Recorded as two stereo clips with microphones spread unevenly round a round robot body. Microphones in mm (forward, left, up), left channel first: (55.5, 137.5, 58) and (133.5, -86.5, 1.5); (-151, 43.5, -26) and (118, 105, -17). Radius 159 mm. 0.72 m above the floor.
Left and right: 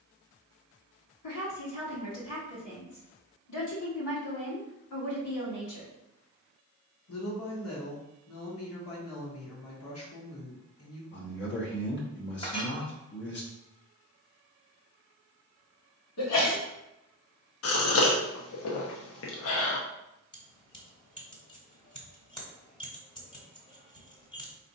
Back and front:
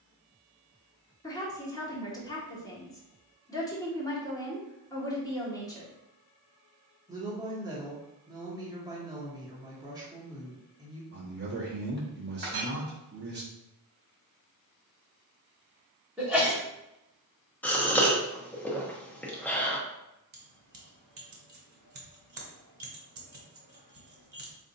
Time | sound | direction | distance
1.2 | a woman speaking | 115° left | 1.3 m
7.1 | a woman speaking | 90° left | 1.4 m
11.1 | a man speaking | 60° left | 1.2 m
12.4 | a clink | 40° left | 1.3 m
16.2 | a sneeze | 100° left | 1.7 m
17.6 | a gasp | 115° left | 0.8 m
20.3 | keys jangling | 40° left | 1.5 m